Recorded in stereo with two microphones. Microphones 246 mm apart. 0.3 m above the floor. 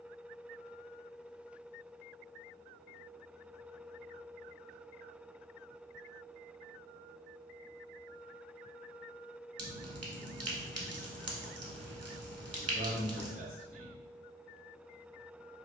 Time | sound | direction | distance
9.6 | dripping | 75° right (ahead or behind) | 0.7 m
12.6 | a man speaking | 30° right (ahead or behind) | 1.3 m